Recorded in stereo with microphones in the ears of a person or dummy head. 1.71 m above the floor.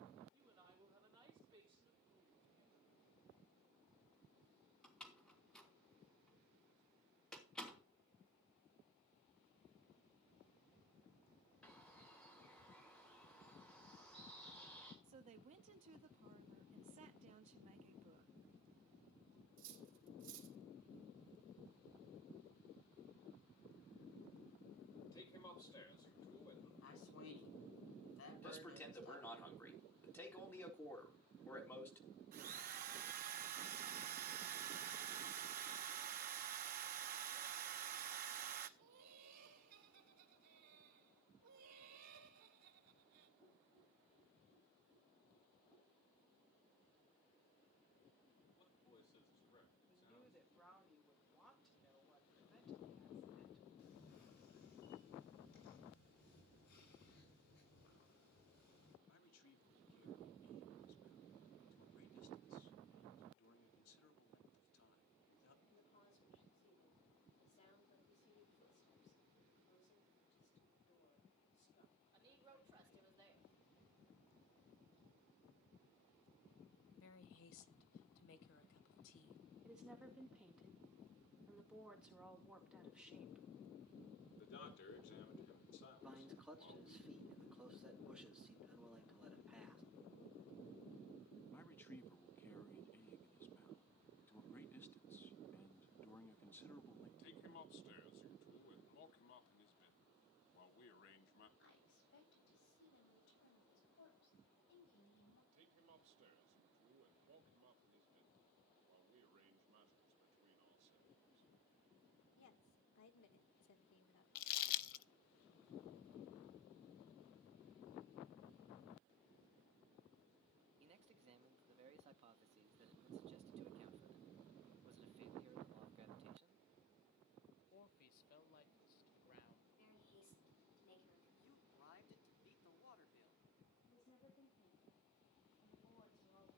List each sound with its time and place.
0.3 s a woman speaking: 25° right (ahead or behind), 7 m
4.8 s a door slam: 5° left (ahead or behind), 3 m
11.6 s a bird: 10° left (ahead or behind), 4.5 m
15.0 s a woman speaking: 40° right (ahead or behind), 0.5 m
19.6 s cutlery clinking: 60° right (ahead or behind), 3 m
25.1 s a man speaking: 20° left (ahead or behind), 6 m
26.8 s a man speaking: 75° left (ahead or behind), 6.5 m
28.4 s a man speaking: 15° left (ahead or behind), 3.5 m
32.3 s a drill: 50° right (ahead or behind), 0.9 m
38.8 s laughter: 80° right, 2.5 m
43.4 s tapping: 20° left (ahead or behind), 10 m
48.6 s a man speaking: 35° left (ahead or behind), 2 m
49.9 s a woman speaking: centre (ahead or behind), 6.5 m
53.8 s a camera shutter: 65° left (ahead or behind), 5.5 m
59.1 s a man speaking: 85° left, 2.0 m
65.7 s a woman speaking: 40° left (ahead or behind), 9 m
72.1 s a woman speaking: 25° right (ahead or behind), 4.5 m
77.0 s a woman speaking: 70° left (ahead or behind), 1.4 m
79.6 s a woman speaking: 5° right (ahead or behind), 2 m
84.4 s a man speaking: 65° left (ahead or behind), 2 m
86.0 s a man speaking: 5° right (ahead or behind), 2.5 m
91.5 s a man speaking: 15° left (ahead or behind), 0.6 m
97.2 s a man speaking: 55° left (ahead or behind), 1.2 m
101.6 s a woman speaking: 70° left (ahead or behind), 8 m
105.5 s a man speaking: 80° right, 1.1 m
112.4 s a woman speaking: 70° left (ahead or behind), 1.3 m
114.3 s crumpling: 45° left (ahead or behind), 0.6 m
120.8 s a man speaking: 30° right (ahead or behind), 0.5 m
127.7 s a man speaking: 45° left (ahead or behind), 0.5 m
129.8 s a woman speaking: 50° left (ahead or behind), 6 m
131.4 s a man speaking: 60° left (ahead or behind), 1.0 m
133.9 s a woman speaking: 35° left (ahead or behind), 2.5 m